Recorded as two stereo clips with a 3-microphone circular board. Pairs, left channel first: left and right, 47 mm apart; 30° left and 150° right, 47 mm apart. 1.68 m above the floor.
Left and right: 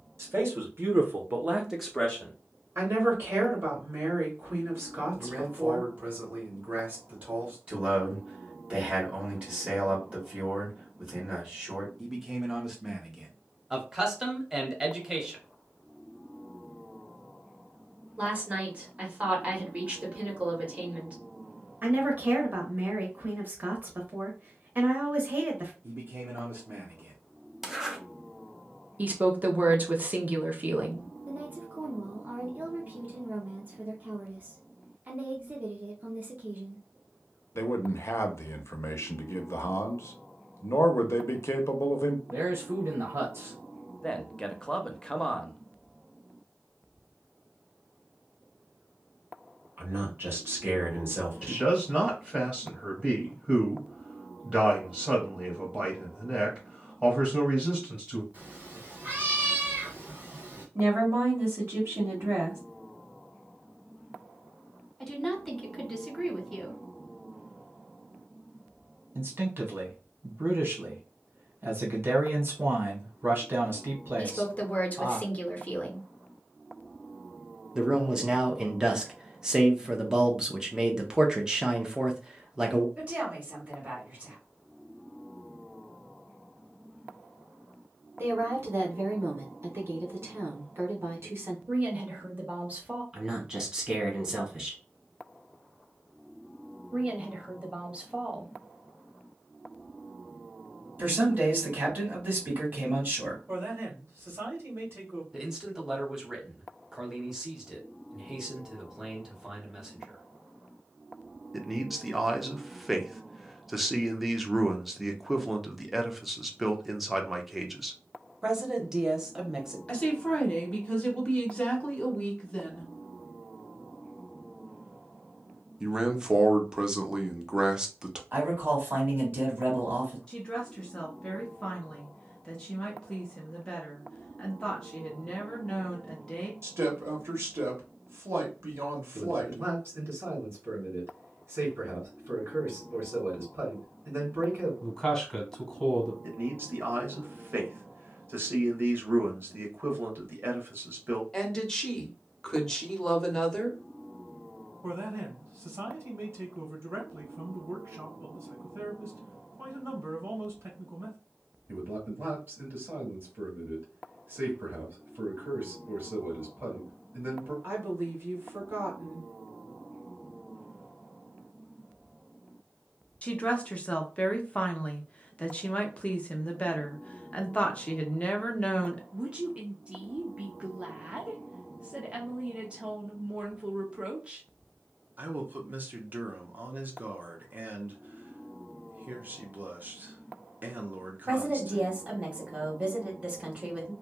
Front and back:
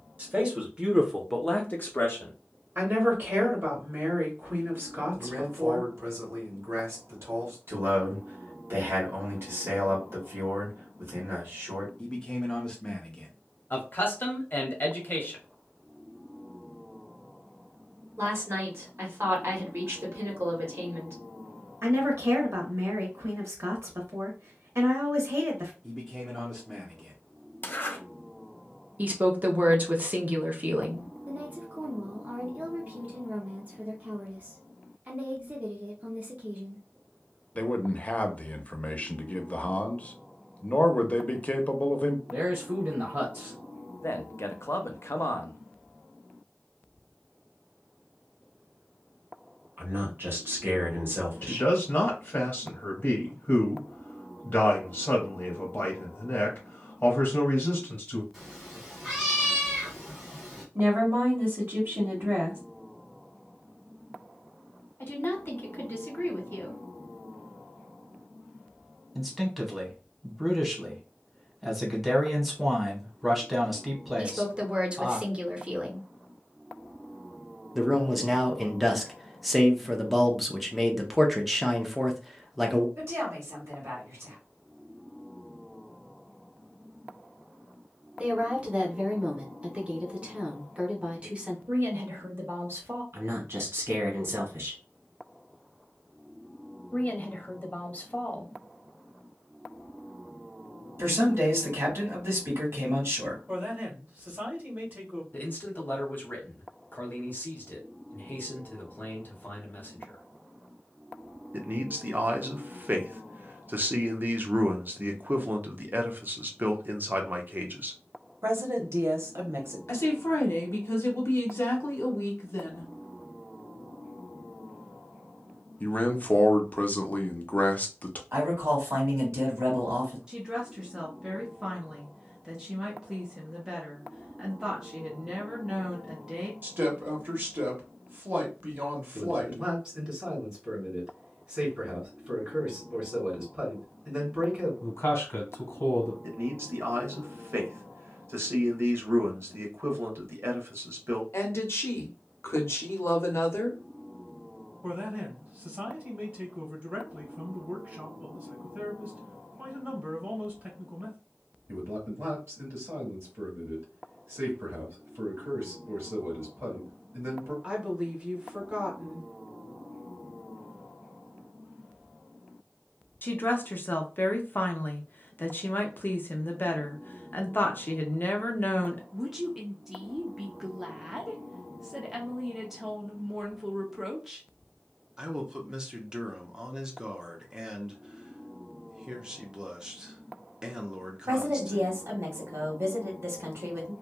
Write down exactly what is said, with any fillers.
His face was beautiful, but lacked expression. I never cared about Mary, Queen of Scots before. He ran forward presently and grasped the tall stone. They had only to sail up the fjord within a short... He became an honest man again. Of custom and education. Last night, I thought I had reached the pinnacle of attainment. I never cared about Mary, Queen of Scots before, and I always hated the... He became an honest man again. He spoke the words with singular feeling. The Knights of Cornwall are in ill repute in romance for their cowardice, and they exhibited it on this occasion. They wouldn't have the information to give the Hans, nor would they be capable of him. There is food in the huts. Then get a club and come on. I'm not just scared and selfish. She does not fasten her bee, who, dying suddenly of a bite in the neck, offers no resistance to it. Never mind this Egyptian address. I do not think it could disagree with you. Instinctively, brutishly, as a Gadarian swine rushed down a steep place. He spoke the words with ah. singular feeling. The room was now in dusk, save for the bulbs which made the portrait shine forth like a... But tell me something about yourself. They arrived at that very moment at the gate of the town, guarded by two sentries. Rian had heard the bombs fall. I'm not just scared and selfish. Rian had heard the bombs fall. For some days, the captain of the Speaker came on shore. For that end, society may take over. The instant the letter was written, Carlini seized it and hastened to the plain to find a messenger. It needs the eyes of faith to see in these ruins the equivalent of the edifices built inside my cages. President Diaz of Mexico. I say Friday because it will be exactly a week then. He ran forward presently and grasped the... T I recall finding a dead rebel officer. She dressed herself very finely, that she might please him the better, and thought she had never known a day... Step after step, flight beyond flight. Lapse into silence for a minute, save perhaps for a curse or so at his pipe, and then break out. Lukashka took hold. It needs the eyes of faith to see in these ruins the equivalent of the edifices built... And did she? Could she love another? For that end, society may take over directly from the workshop of the psychotherapist quite a number of almost technical methods. He would lapse into silence for a minute, save perhaps for a curse or so at his pipe, and then... I believe you've forgotten. She dressed herself very finely, that she might please him the better, and thought she had never known... Would you indeed be glad? Said Emily in a tone of mournful reproach. I will put Mister Durham on his guard, and... Here she blushed. And Lord President Diaz of Mexico visited this country with...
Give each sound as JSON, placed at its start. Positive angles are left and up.
{"t": 0.2, "sound": "a man speaking", "azimuth_deg": -95, "distance_m": 1.6}
{"t": 2.8, "sound": "a woman speaking", "azimuth_deg": -110, "distance_m": 1.5}
{"t": 5.2, "sound": "a man speaking", "azimuth_deg": -145, "distance_m": 1.5}
{"t": 7.7, "sound": "a man speaking", "azimuth_deg": -150, "distance_m": 1.2}
{"t": 12.0, "sound": "a man speaking", "azimuth_deg": -15, "distance_m": 0.5}
{"t": 13.7, "sound": "a man speaking", "azimuth_deg": -10, "distance_m": 0.9}
{"t": 18.2, "sound": "a woman speaking", "azimuth_deg": -145, "distance_m": 1.4}
{"t": 21.8, "sound": "a woman speaking", "azimuth_deg": -135, "distance_m": 0.8}
{"t": 25.8, "sound": "a man speaking", "azimuth_deg": -70, "distance_m": 0.8}
{"t": 27.6, "sound": "a zipper", "azimuth_deg": -10, "distance_m": 0.6}
{"t": 29.0, "sound": "a woman speaking", "azimuth_deg": -120, "distance_m": 0.6}
{"t": 31.3, "sound": "a woman speaking", "azimuth_deg": -120, "distance_m": 0.5}
{"t": 37.5, "sound": "a man speaking", "azimuth_deg": 85, "distance_m": 0.5}
{"t": 42.3, "sound": "a man speaking", "azimuth_deg": -105, "distance_m": 0.7}
{"t": 44.0, "sound": "a man speaking", "azimuth_deg": 20, "distance_m": 0.5}
{"t": 49.8, "sound": "a man speaking", "azimuth_deg": -120, "distance_m": 1.3}
{"t": 51.4, "sound": "a man speaking", "azimuth_deg": -20, "distance_m": 0.9}
{"t": 58.3, "sound": "a cat meowing", "azimuth_deg": -65, "distance_m": 1.5}
{"t": 60.8, "sound": "a woman speaking", "azimuth_deg": -110, "distance_m": 1.2}
{"t": 65.0, "sound": "a woman speaking", "azimuth_deg": 5, "distance_m": 1.2}
{"t": 69.2, "sound": "a man speaking", "azimuth_deg": -60, "distance_m": 1.1}
{"t": 74.2, "sound": "a woman speaking", "azimuth_deg": 145, "distance_m": 0.8}
{"t": 77.8, "sound": "a man speaking", "azimuth_deg": -65, "distance_m": 0.5}
{"t": 83.0, "sound": "a woman speaking", "azimuth_deg": -150, "distance_m": 1.3}
{"t": 88.2, "sound": "a woman speaking", "azimuth_deg": -90, "distance_m": 1.0}
{"t": 91.7, "sound": "a woman speaking", "azimuth_deg": -140, "distance_m": 1.1}
{"t": 93.1, "sound": "a man speaking", "azimuth_deg": -160, "distance_m": 1.6}
{"t": 96.9, "sound": "a woman speaking", "azimuth_deg": -25, "distance_m": 0.8}
{"t": 101.0, "sound": "a man speaking", "azimuth_deg": -135, "distance_m": 1.5}
{"t": 103.5, "sound": "a man speaking", "azimuth_deg": -105, "distance_m": 1.6}
{"t": 105.3, "sound": "a man speaking", "azimuth_deg": -15, "distance_m": 1.0}
{"t": 111.5, "sound": "a man speaking", "azimuth_deg": -175, "distance_m": 0.6}
{"t": 118.4, "sound": "a woman speaking", "azimuth_deg": -165, "distance_m": 0.8}
{"t": 119.9, "sound": "a woman speaking", "azimuth_deg": 30, "distance_m": 1.0}
{"t": 125.8, "sound": "a man speaking", "azimuth_deg": -20, "distance_m": 0.6}
{"t": 128.3, "sound": "a man speaking", "azimuth_deg": -135, "distance_m": 1.4}
{"t": 130.3, "sound": "a woman speaking", "azimuth_deg": 155, "distance_m": 0.7}
{"t": 136.6, "sound": "a woman speaking", "azimuth_deg": -105, "distance_m": 1.1}
{"t": 139.1, "sound": "a man speaking", "azimuth_deg": -90, "distance_m": 1.5}
{"t": 144.8, "sound": "a man speaking", "azimuth_deg": 10, "distance_m": 1.1}
{"t": 146.2, "sound": "a man speaking", "azimuth_deg": -125, "distance_m": 0.9}
{"t": 151.3, "sound": "a woman speaking", "azimuth_deg": 15, "distance_m": 0.8}
{"t": 154.8, "sound": "a man speaking", "azimuth_deg": -100, "distance_m": 1.7}
{"t": 161.7, "sound": "a man speaking", "azimuth_deg": -130, "distance_m": 1.4}
{"t": 167.6, "sound": "a woman speaking", "azimuth_deg": -90, "distance_m": 1.0}
{"t": 173.2, "sound": "a woman speaking", "azimuth_deg": 40, "distance_m": 0.6}
{"t": 179.1, "sound": "a woman speaking", "azimuth_deg": -80, "distance_m": 0.5}
{"t": 185.2, "sound": "a man speaking", "azimuth_deg": -85, "distance_m": 0.6}
{"t": 191.3, "sound": "a woman speaking", "azimuth_deg": -150, "distance_m": 1.2}